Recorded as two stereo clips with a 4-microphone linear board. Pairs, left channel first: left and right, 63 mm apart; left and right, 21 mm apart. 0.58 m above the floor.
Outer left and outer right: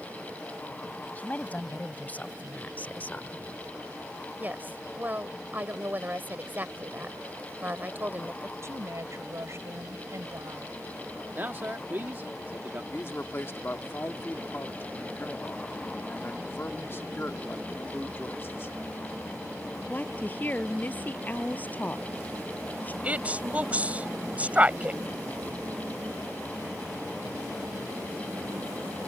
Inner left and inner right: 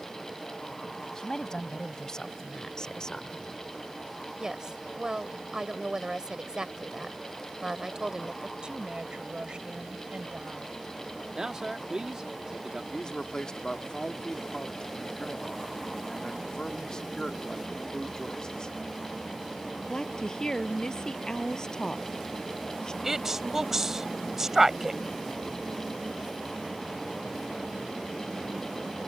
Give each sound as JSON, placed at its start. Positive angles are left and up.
{"t": 1.1, "sound": "a man speaking", "side_deg": 25}
{"t": 4.4, "sound": "a woman speaking", "side_deg": -30}
{"t": 8.6, "sound": "a woman speaking", "side_deg": -50}
{"t": 11.3, "sound": "a man speaking", "side_deg": -35}
{"t": 12.9, "sound": "a man speaking", "side_deg": 40}
{"t": 19.9, "sound": "a woman speaking", "side_deg": 30}
{"t": 23.0, "sound": "a woman speaking", "side_deg": -20}